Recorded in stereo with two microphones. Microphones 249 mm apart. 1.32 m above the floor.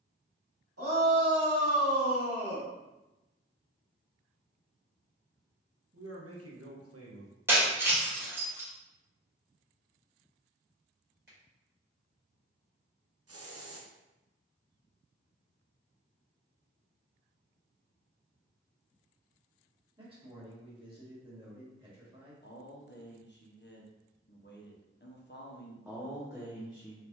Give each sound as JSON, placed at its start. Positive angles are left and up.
{"t": 0.8, "sound": "a shout", "side_deg": -70, "distance_m": 2.0}
{"t": 5.9, "sound": "a man speaking", "side_deg": -65, "distance_m": 1.0}
{"t": 7.5, "sound": "breaking glass", "side_deg": -10, "distance_m": 1.3}
{"t": 11.3, "sound": "a finger snap", "side_deg": -40, "distance_m": 1.7}
{"t": 13.3, "sound": "a hiss", "side_deg": -70, "distance_m": 0.8}
{"t": 20.0, "sound": "a man speaking", "side_deg": -20, "distance_m": 1.8}
{"t": 22.4, "sound": "a man speaking", "side_deg": 45, "distance_m": 0.9}
{"t": 25.9, "sound": "a man speaking", "side_deg": -5, "distance_m": 0.8}